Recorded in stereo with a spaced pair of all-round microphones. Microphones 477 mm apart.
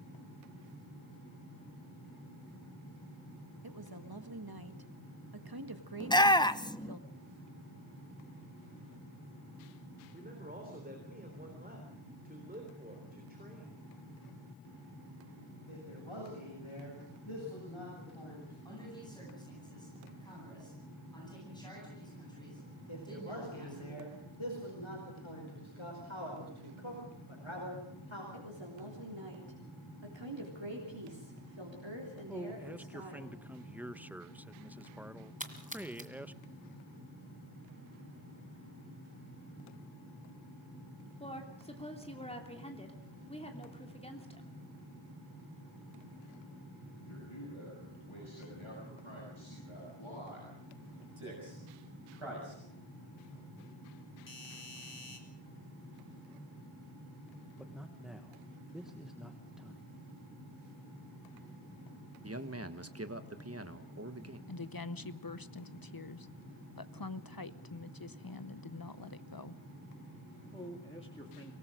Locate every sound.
3.6 s a woman speaking: 50° right (ahead or behind), 1.6 m
6.0 s a shout: 10° left (ahead or behind), 0.8 m
10.1 s a man speaking: 20° right (ahead or behind), 3.5 m
15.7 s a man speaking: 70° left (ahead or behind), 8.5 m
18.6 s a man speaking: 10° left (ahead or behind), 9.5 m
22.9 s a man speaking: 75° left (ahead or behind), 5 m
28.3 s a woman speaking: 65° right (ahead or behind), 4 m
32.3 s a man speaking: 5° right (ahead or behind), 0.6 m
35.4 s a splash: 15° right (ahead or behind), 1.7 m
41.2 s a woman speaking: 10° left (ahead or behind), 3 m
47.0 s a man speaking: 75° left (ahead or behind), 8 m
51.2 s a man speaking: 90° right, 6 m
54.3 s a doorbell: 65° left (ahead or behind), 3.5 m
57.6 s a man speaking: centre (ahead or behind), 1.2 m
62.2 s a man speaking: 30° right (ahead or behind), 1.4 m
64.5 s a woman speaking: 45° left (ahead or behind), 0.8 m
70.5 s a man speaking: 10° left (ahead or behind), 2.5 m